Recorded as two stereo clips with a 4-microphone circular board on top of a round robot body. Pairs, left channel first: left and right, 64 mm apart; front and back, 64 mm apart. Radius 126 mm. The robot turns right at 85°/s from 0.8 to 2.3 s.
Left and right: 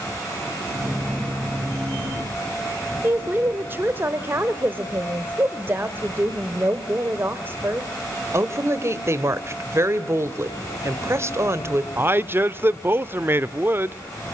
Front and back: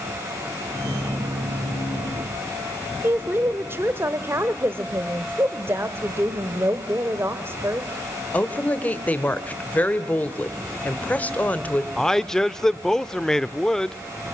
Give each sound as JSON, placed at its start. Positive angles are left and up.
{"t": 3.0, "sound": "a woman speaking", "azimuth_deg": -135, "distance_m": 1.6}
{"t": 8.3, "sound": "a woman speaking", "azimuth_deg": -60, "distance_m": 1.9}
{"t": 12.0, "sound": "a man speaking", "azimuth_deg": -80, "distance_m": 1.0}